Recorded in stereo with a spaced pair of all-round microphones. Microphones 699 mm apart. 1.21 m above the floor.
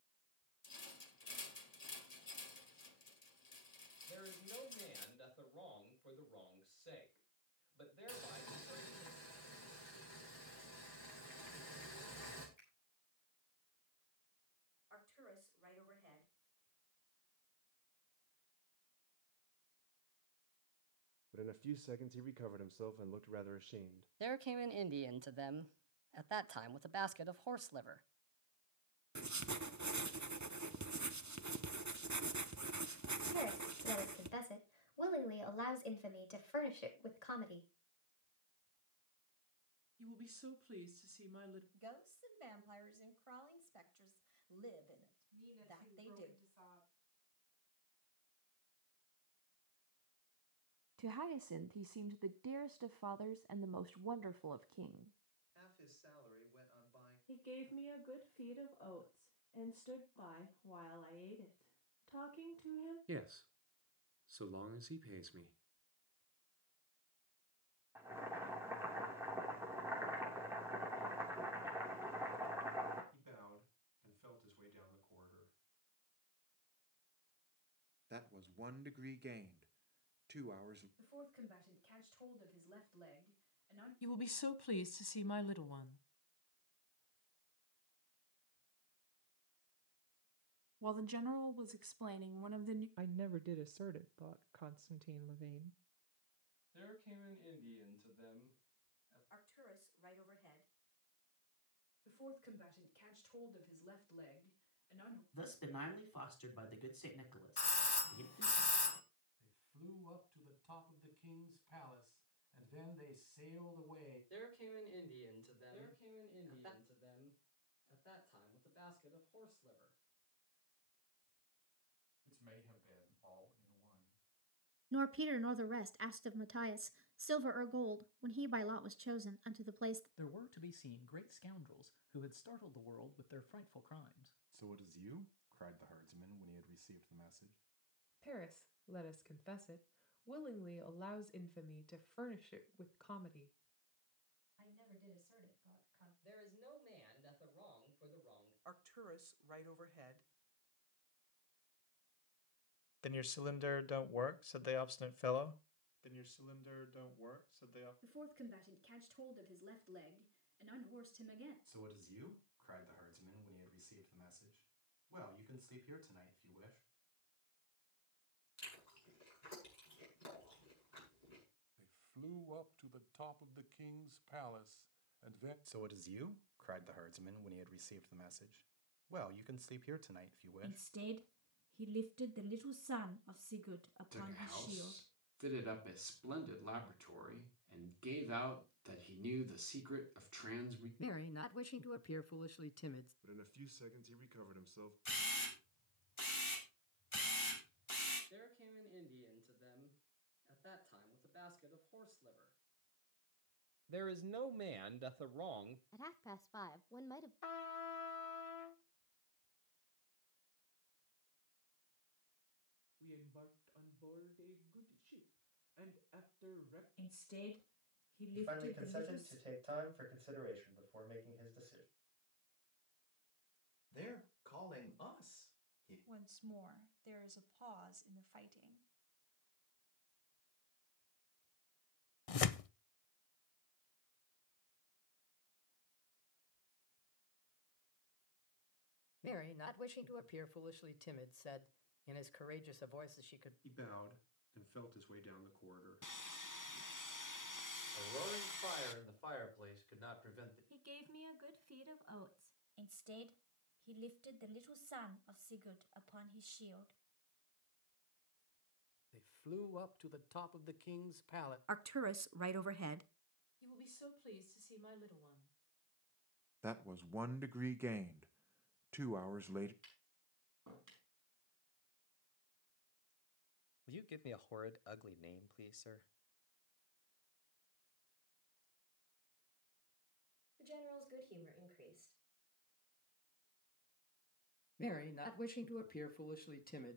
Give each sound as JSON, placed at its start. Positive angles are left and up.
{"t": 0.6, "sound": "a rattle", "side_deg": 60, "distance_m": 1.5}
{"t": 4.1, "sound": "a man speaking", "side_deg": -45, "distance_m": 6.5}
{"t": 8.1, "sound": "boiling", "side_deg": 40, "distance_m": 4.5}
{"t": 12.6, "sound": "a finger snap", "side_deg": 40, "distance_m": 5.5}
{"t": 14.9, "sound": "a woman speaking", "side_deg": -60, "distance_m": 7.0}
{"t": 21.3, "sound": "a man speaking", "side_deg": -75, "distance_m": 0.7}
{"t": 24.2, "sound": "a man speaking", "side_deg": -45, "distance_m": 0.6}
{"t": 29.1, "sound": "writing", "side_deg": -25, "distance_m": 0.8}
{"t": 33.3, "sound": "a woman speaking", "side_deg": 65, "distance_m": 3.0}
{"t": 40.0, "sound": "a woman speaking", "side_deg": -20, "distance_m": 2.0}
{"t": 41.7, "sound": "a woman speaking", "side_deg": -45, "distance_m": 2.0}
{"t": 45.3, "sound": "a woman speaking", "side_deg": -65, "distance_m": 9.0}
{"t": 51.0, "sound": "a woman speaking", "side_deg": -35, "distance_m": 0.5}
{"t": 55.5, "sound": "a man speaking", "side_deg": -60, "distance_m": 4.0}
{"t": 57.3, "sound": "a woman speaking", "side_deg": 70, "distance_m": 2.5}
{"t": 63.1, "sound": "a man speaking", "side_deg": -20, "distance_m": 1.1}
{"t": 68.0, "sound": "boiling", "side_deg": -5, "distance_m": 3.0}
{"t": 73.1, "sound": "a man speaking", "side_deg": -25, "distance_m": 7.5}
{"t": 78.1, "sound": "a man speaking", "side_deg": -15, "distance_m": 1.0}
{"t": 81.0, "sound": "a woman speaking", "side_deg": -50, "distance_m": 8.5}
{"t": 84.0, "sound": "a woman speaking", "side_deg": 35, "distance_m": 0.7}
{"t": 90.8, "sound": "a woman speaking", "side_deg": -30, "distance_m": 1.1}
{"t": 93.0, "sound": "a woman speaking", "side_deg": -85, "distance_m": 0.7}
{"t": 96.7, "sound": "a man speaking", "side_deg": -40, "distance_m": 8.5}
{"t": 99.3, "sound": "a woman speaking", "side_deg": 65, "distance_m": 4.0}
{"t": 102.0, "sound": "a woman speaking", "side_deg": 85, "distance_m": 6.5}
{"t": 105.3, "sound": "a man speaking", "side_deg": 30, "distance_m": 4.0}
{"t": 107.6, "sound": "a doorbell", "side_deg": 35, "distance_m": 0.9}
{"t": 109.4, "sound": "a man speaking", "side_deg": -35, "distance_m": 7.0}
{"t": 114.3, "sound": "a man speaking", "side_deg": -60, "distance_m": 5.0}
{"t": 115.7, "sound": "a man speaking", "side_deg": 80, "distance_m": 4.0}
{"t": 122.2, "sound": "a man speaking", "side_deg": -50, "distance_m": 9.5}
{"t": 124.9, "sound": "a woman speaking", "side_deg": -20, "distance_m": 0.8}
{"t": 130.2, "sound": "a man speaking", "side_deg": 40, "distance_m": 0.7}
{"t": 134.5, "sound": "a man speaking", "side_deg": -35, "distance_m": 0.8}
{"t": 138.2, "sound": "a woman speaking", "side_deg": 15, "distance_m": 1.5}
{"t": 144.6, "sound": "a woman speaking", "side_deg": -65, "distance_m": 8.5}
{"t": 146.2, "sound": "a man speaking", "side_deg": 65, "distance_m": 6.0}
{"t": 148.7, "sound": "a woman speaking", "side_deg": -55, "distance_m": 1.3}
{"t": 153.0, "sound": "a man speaking", "side_deg": 60, "distance_m": 0.8}
{"t": 156.0, "sound": "a man speaking", "side_deg": 55, "distance_m": 2.0}
{"t": 158.0, "sound": "a woman speaking", "side_deg": -15, "distance_m": 3.5}
{"t": 161.7, "sound": "a man speaking", "side_deg": -30, "distance_m": 4.0}
{"t": 168.6, "sound": "chewing", "side_deg": 75, "distance_m": 6.5}
{"t": 171.8, "sound": "a man speaking", "side_deg": -50, "distance_m": 0.9}
{"t": 175.7, "sound": "a man speaking", "side_deg": -60, "distance_m": 0.9}
{"t": 180.6, "sound": "a woman speaking", "side_deg": -25, "distance_m": 0.9}
{"t": 184.1, "sound": "a man speaking", "side_deg": -25, "distance_m": 2.5}
{"t": 191.0, "sound": "a man speaking", "side_deg": 25, "distance_m": 0.5}
{"t": 193.2, "sound": "a man speaking", "side_deg": -25, "distance_m": 1.2}
{"t": 195.1, "sound": "a camera shutter", "side_deg": 40, "distance_m": 3.5}
{"t": 198.3, "sound": "a man speaking", "side_deg": -15, "distance_m": 3.5}
{"t": 203.9, "sound": "a man speaking", "side_deg": -55, "distance_m": 0.6}
{"t": 205.9, "sound": "a woman speaking", "side_deg": 5, "distance_m": 0.6}
{"t": 207.4, "sound": "a trumpet", "side_deg": 55, "distance_m": 0.7}
{"t": 213.0, "sound": "a woman speaking", "side_deg": -75, "distance_m": 2.0}
{"t": 217.0, "sound": "a woman speaking", "side_deg": 80, "distance_m": 6.5}
{"t": 218.3, "sound": "a man speaking", "side_deg": -65, "distance_m": 8.5}
{"t": 223.9, "sound": "a man speaking", "side_deg": 85, "distance_m": 6.0}
{"t": 226.1, "sound": "a woman speaking", "side_deg": -45, "distance_m": 1.3}
{"t": 232.3, "sound": "tearing paper", "side_deg": 55, "distance_m": 0.6}
{"t": 239.2, "sound": "a man speaking", "side_deg": 65, "distance_m": 1.0}
{"t": 243.6, "sound": "a man speaking", "side_deg": 20, "distance_m": 3.0}
{"t": 246.0, "sound": "sawing", "side_deg": 30, "distance_m": 0.8}
{"t": 247.9, "sound": "a man speaking", "side_deg": 85, "distance_m": 3.5}
{"t": 250.7, "sound": "a woman speaking", "side_deg": -20, "distance_m": 1.4}
{"t": 252.8, "sound": "a woman speaking", "side_deg": -45, "distance_m": 1.4}
{"t": 259.1, "sound": "a man speaking", "side_deg": 75, "distance_m": 0.9}
{"t": 261.7, "sound": "a woman speaking", "side_deg": -25, "distance_m": 0.5}
{"t": 263.6, "sound": "a woman speaking", "side_deg": 60, "distance_m": 3.0}
{"t": 266.6, "sound": "a man speaking", "side_deg": -5, "distance_m": 0.7}
{"t": 269.8, "sound": "tapping", "side_deg": -25, "distance_m": 8.0}
{"t": 273.9, "sound": "a man speaking", "side_deg": 55, "distance_m": 0.6}
{"t": 280.6, "sound": "a woman speaking", "side_deg": -15, "distance_m": 6.0}
{"t": 284.8, "sound": "a man speaking", "side_deg": 15, "distance_m": 1.8}